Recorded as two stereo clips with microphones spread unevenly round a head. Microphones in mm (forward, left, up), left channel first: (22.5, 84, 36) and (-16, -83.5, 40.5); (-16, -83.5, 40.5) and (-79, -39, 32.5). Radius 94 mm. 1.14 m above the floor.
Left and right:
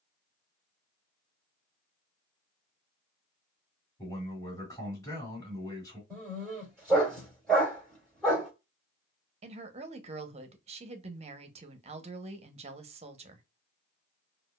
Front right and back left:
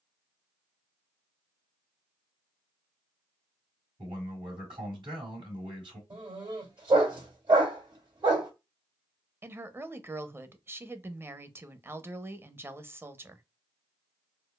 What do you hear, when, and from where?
4.0 s a man speaking: 150° left, 2.5 m
6.1 s a dog barking: 165° left, 2.5 m
9.4 s a woman speaking: 155° right, 0.8 m